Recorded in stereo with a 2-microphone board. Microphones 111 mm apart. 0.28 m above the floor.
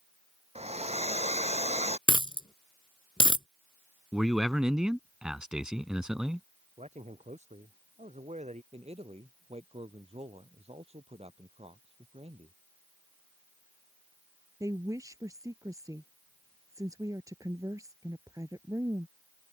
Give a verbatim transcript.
Were you ever an Indian? Asked Stacy innocently. Watching him closely, I was aware that he, in Italy, white gorgonzola is also put up in crocks with brandy. They wish for secrecy, since we are to converse in a private room.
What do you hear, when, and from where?
0.6 s a hair dryer: 70° right (ahead or behind)
2.1 s a dropped coin: 50° left (ahead or behind)
4.1 s a man speaking: 5° right (ahead or behind)
6.8 s a man speaking: 85° right
8.7 s a man speaking: 65° right (ahead or behind)
14.6 s a woman speaking: 30° right (ahead or behind)